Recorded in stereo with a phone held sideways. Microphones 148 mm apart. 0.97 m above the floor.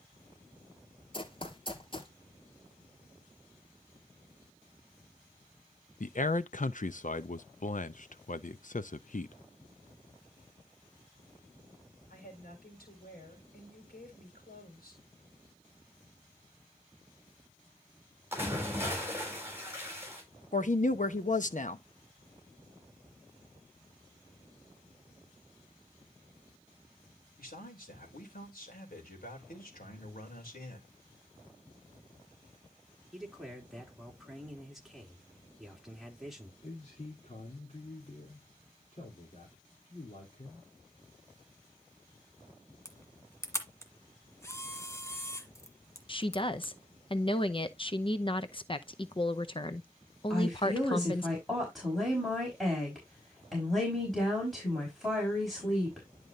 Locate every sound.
1.1 s running footsteps: 35° left (ahead or behind), 1.1 m
6.0 s a man speaking: 60° left (ahead or behind), 0.6 m
12.1 s a woman speaking: 80° left, 4 m
18.3 s a splash: 15° right (ahead or behind), 4 m
20.5 s a woman speaking: 55° left (ahead or behind), 0.9 m
27.4 s a man speaking: 75° left (ahead or behind), 3.5 m
33.1 s a man speaking: centre (ahead or behind), 3 m
36.6 s a man speaking: 45° left (ahead or behind), 3 m
42.9 s a camera shutter: 20° left (ahead or behind), 1.8 m
46.1 s a woman speaking: 35° left (ahead or behind), 0.7 m
50.3 s a woman speaking: centre (ahead or behind), 5 m